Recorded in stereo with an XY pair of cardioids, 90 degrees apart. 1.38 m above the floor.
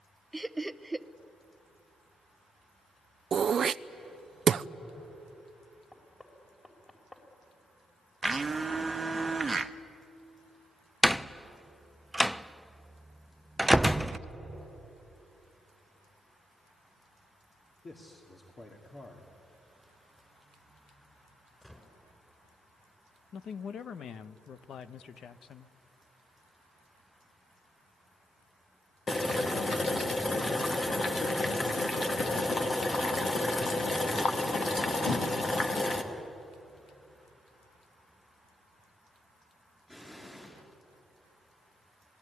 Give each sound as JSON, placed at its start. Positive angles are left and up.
{"t": 0.3, "sound": "laughter", "azimuth_deg": -10, "distance_m": 1.0}
{"t": 3.3, "sound": "throat clearing", "azimuth_deg": -50, "distance_m": 0.6}
{"t": 5.9, "sound": "knocking", "azimuth_deg": 20, "distance_m": 4.5}
{"t": 8.2, "sound": "a blender", "azimuth_deg": -25, "distance_m": 1.3}
{"t": 11.0, "sound": "a door slam", "azimuth_deg": -10, "distance_m": 0.6}
{"t": 17.8, "sound": "a man speaking", "azimuth_deg": 40, "distance_m": 2.5}
{"t": 21.6, "sound": "a gunshot", "azimuth_deg": 20, "distance_m": 5.0}
{"t": 23.3, "sound": "a man speaking", "azimuth_deg": 65, "distance_m": 0.9}
{"t": 29.1, "sound": "boiling", "azimuth_deg": 45, "distance_m": 2.0}
{"t": 35.0, "sound": "a thud", "azimuth_deg": 55, "distance_m": 5.0}
{"t": 39.9, "sound": "an explosion", "azimuth_deg": 35, "distance_m": 9.5}